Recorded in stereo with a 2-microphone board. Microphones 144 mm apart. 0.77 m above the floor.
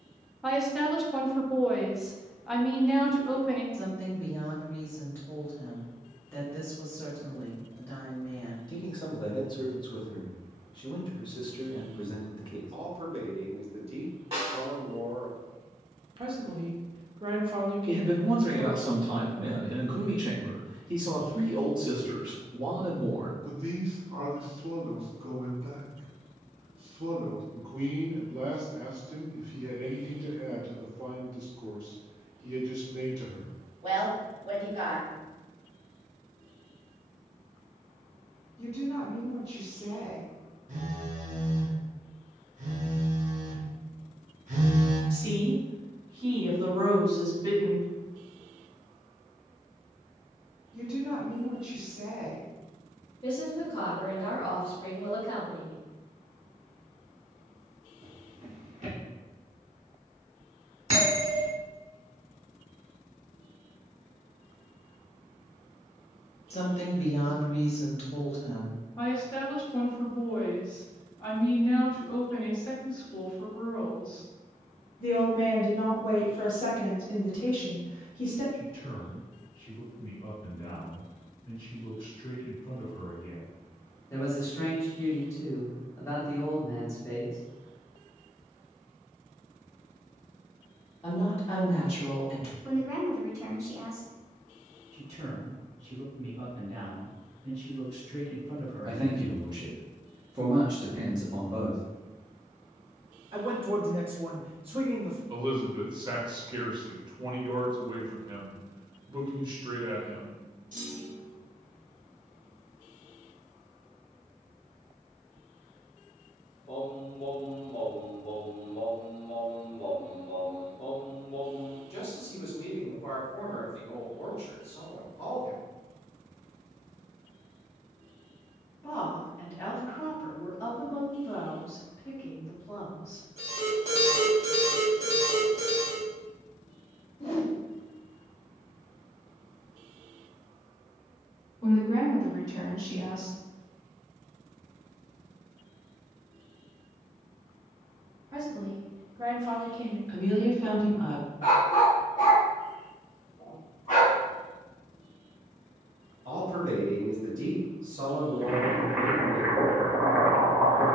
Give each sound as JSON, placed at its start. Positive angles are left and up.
{"t": 0.4, "sound": "a woman speaking", "side_deg": 0, "distance_m": 0.5}
{"t": 3.7, "sound": "a woman speaking", "side_deg": 15, "distance_m": 0.7}
{"t": 8.7, "sound": "a man speaking", "side_deg": 30, "distance_m": 0.7}
{"t": 12.7, "sound": "a man speaking", "side_deg": -45, "distance_m": 0.6}
{"t": 14.3, "sound": "a snare drum", "side_deg": -45, "distance_m": 1.5}
{"t": 16.2, "sound": "a woman speaking", "side_deg": -35, "distance_m": 0.5}
{"t": 17.9, "sound": "a man speaking", "side_deg": -35, "distance_m": 1.1}
{"t": 23.4, "sound": "a man speaking", "side_deg": -40, "distance_m": 0.9}
{"t": 27.5, "sound": "a man speaking", "side_deg": -25, "distance_m": 1.2}
{"t": 33.8, "sound": "a woman speaking", "side_deg": -50, "distance_m": 1.4}
{"t": 38.6, "sound": "a woman speaking", "side_deg": 45, "distance_m": 1.7}
{"t": 40.7, "sound": "a phone buzzing", "side_deg": -55, "distance_m": 0.6}
{"t": 45.1, "sound": "a woman speaking", "side_deg": -40, "distance_m": 1.7}
{"t": 50.7, "sound": "a woman speaking", "side_deg": -5, "distance_m": 1.4}
{"t": 53.2, "sound": "a woman speaking", "side_deg": 35, "distance_m": 1.4}
{"t": 58.0, "sound": "a drawer", "side_deg": -55, "distance_m": 1.1}
{"t": 60.9, "sound": "a bell", "side_deg": -45, "distance_m": 1.6}
{"t": 66.5, "sound": "a woman speaking", "side_deg": 45, "distance_m": 0.7}
{"t": 69.0, "sound": "a woman speaking", "side_deg": 30, "distance_m": 1.4}
{"t": 75.0, "sound": "a woman speaking", "side_deg": 60, "distance_m": 1.4}
{"t": 78.5, "sound": "a man speaking", "side_deg": 40, "distance_m": 1.9}
{"t": 84.1, "sound": "a man speaking", "side_deg": 20, "distance_m": 0.9}
{"t": 91.0, "sound": "a woman speaking", "side_deg": 40, "distance_m": 1.2}
{"t": 92.6, "sound": "a woman speaking", "side_deg": -20, "distance_m": 1.0}
{"t": 94.9, "sound": "a man speaking", "side_deg": -45, "distance_m": 1.6}
{"t": 98.8, "sound": "a man speaking", "side_deg": -30, "distance_m": 0.6}
{"t": 103.3, "sound": "a man speaking", "side_deg": -35, "distance_m": 1.1}
{"t": 105.3, "sound": "a man speaking", "side_deg": -30, "distance_m": 0.6}
{"t": 110.7, "sound": "a clunk", "side_deg": -60, "distance_m": 1.0}
{"t": 116.7, "sound": "singing", "side_deg": 60, "distance_m": 1.0}
{"t": 121.9, "sound": "a man speaking", "side_deg": 40, "distance_m": 1.2}
{"t": 128.8, "sound": "a woman speaking", "side_deg": 20, "distance_m": 1.2}
{"t": 133.4, "sound": "an alarm", "side_deg": -50, "distance_m": 0.9}
{"t": 137.2, "sound": "a whoosh", "side_deg": 45, "distance_m": 1.0}
{"t": 141.6, "sound": "a woman speaking", "side_deg": 35, "distance_m": 1.7}
{"t": 148.3, "sound": "a woman speaking", "side_deg": -25, "distance_m": 0.7}
{"t": 150.1, "sound": "a woman speaking", "side_deg": 15, "distance_m": 1.5}
{"t": 151.4, "sound": "a dog barking", "side_deg": 55, "distance_m": 0.8}
{"t": 156.2, "sound": "a man speaking", "side_deg": -60, "distance_m": 1.3}
{"t": 158.4, "sound": "boiling", "side_deg": -10, "distance_m": 0.6}